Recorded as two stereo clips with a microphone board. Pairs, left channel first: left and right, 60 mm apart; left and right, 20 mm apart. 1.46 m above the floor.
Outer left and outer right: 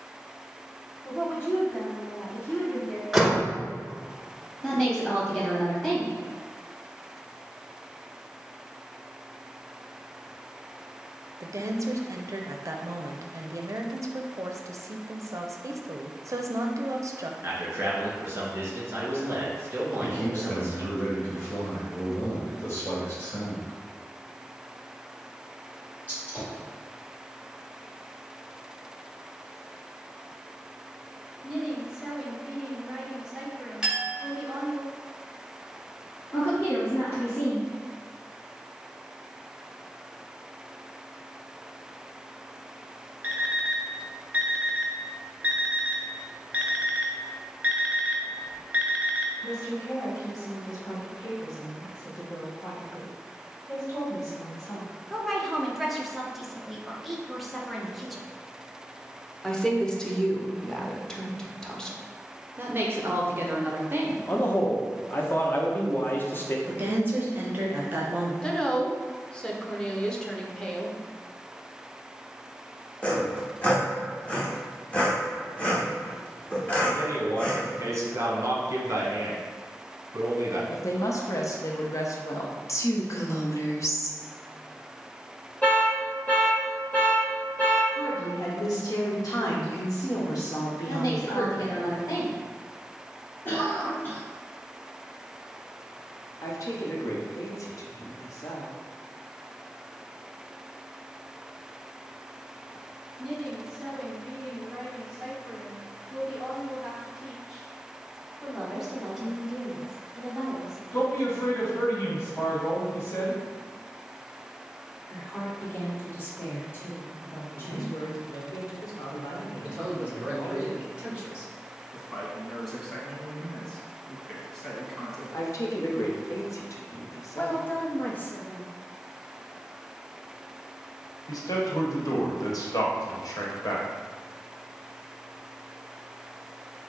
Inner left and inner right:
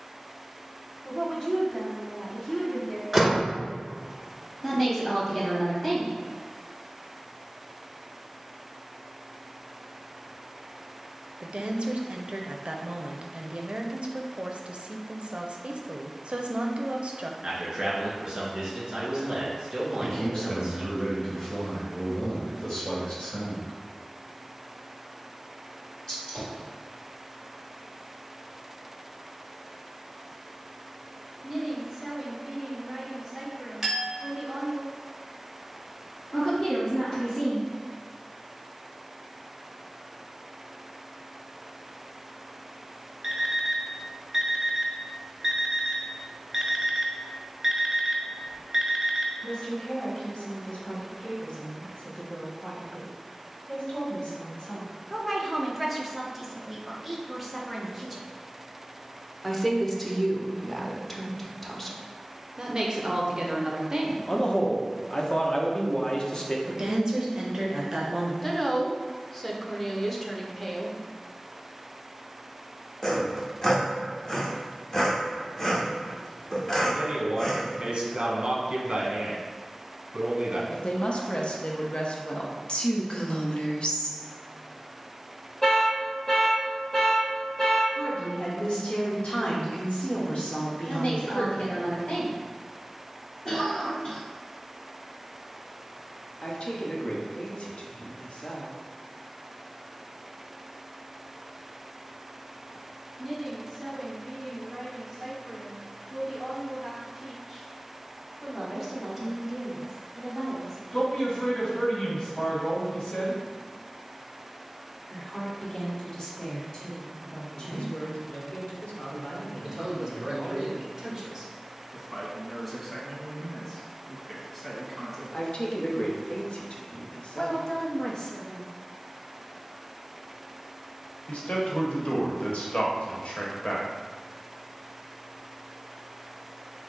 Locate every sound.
1.1 s a woman speaking: 35° left (ahead or behind), 0.8 m
3.1 s a door slam: 5° right (ahead or behind), 0.7 m
4.6 s a woman speaking: 15° left (ahead or behind), 1.6 m
11.4 s a woman speaking: 60° right (ahead or behind), 0.5 m
17.4 s a man speaking: 35° right (ahead or behind), 1.9 m
20.0 s a man speaking: 30° left (ahead or behind), 1.3 m
26.1 s a gunshot: 30° left (ahead or behind), 2.0 m
31.4 s a woman speaking: 10° right (ahead or behind), 1.3 m
33.8 s a clink: 10° right (ahead or behind), 1.7 m
36.3 s a woman speaking: 40° left (ahead or behind), 1.2 m
43.2 s an alarm clock: 25° right (ahead or behind), 0.6 m
49.4 s a woman speaking: 60° left (ahead or behind), 1.7 m
55.1 s a woman speaking: centre (ahead or behind), 0.8 m
59.4 s a woman speaking: 10° left (ahead or behind), 0.8 m
62.6 s a woman speaking: 35° right (ahead or behind), 0.8 m
64.3 s a man speaking: 35° left (ahead or behind), 0.7 m
66.7 s a woman speaking: 30° right (ahead or behind), 1.1 m
68.4 s a woman speaking: 10° left (ahead or behind), 0.8 m
73.0 s sawing: 20° left (ahead or behind), 1.0 m
76.9 s a man speaking: 50° right (ahead or behind), 1.1 m
80.7 s a woman speaking: 60° left (ahead or behind), 0.7 m
82.7 s a woman speaking: 55° left (ahead or behind), 0.8 m
85.6 s an alarm: 20° left (ahead or behind), 1.2 m
88.0 s a woman speaking: 70° left (ahead or behind), 1.1 m
90.9 s a woman speaking: 85° left, 1.2 m
93.5 s a cough: 35° left (ahead or behind), 1.3 m
96.4 s a woman speaking: 60° left (ahead or behind), 1.0 m
103.2 s a woman speaking: 5° right (ahead or behind), 1.8 m
108.4 s a woman speaking: 5° right (ahead or behind), 1.3 m
110.9 s a man speaking: 50° left (ahead or behind), 1.9 m
115.1 s a woman speaking: 35° left (ahead or behind), 1.4 m
117.5 s a man speaking: 80° left, 1.1 m
119.6 s a man speaking: 20° right (ahead or behind), 1.3 m
121.9 s a man speaking: 5° left (ahead or behind), 1.6 m
125.3 s a woman speaking: 60° left (ahead or behind), 0.8 m
127.4 s a woman speaking: 30° left (ahead or behind), 0.7 m
131.3 s a man speaking: 80° left, 1.0 m